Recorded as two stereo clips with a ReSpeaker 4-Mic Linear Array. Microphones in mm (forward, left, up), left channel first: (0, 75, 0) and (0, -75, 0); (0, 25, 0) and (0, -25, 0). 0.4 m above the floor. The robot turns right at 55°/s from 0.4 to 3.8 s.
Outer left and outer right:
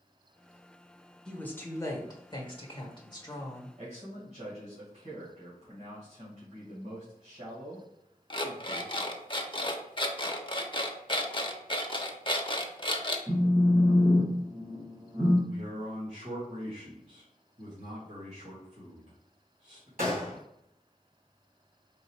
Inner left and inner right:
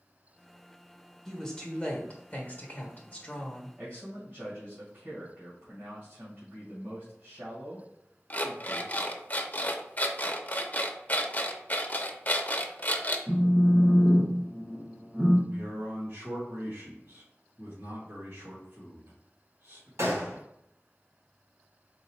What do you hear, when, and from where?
1.2 s a woman speaking: 10° left, 1.3 m; by 3.7 s 145° left, 1.3 m
3.8 s a man speaking: 50° right (ahead or behind), 1.9 m
8.3 s an alarm clock: 35° left (ahead or behind), 0.6 m
13.3 s a phone buzzing: 40° right (ahead or behind), 1.6 m
15.5 s a man speaking: 45° right (ahead or behind), 1.9 m
20.0 s a gunshot: 70° right (ahead or behind), 2 m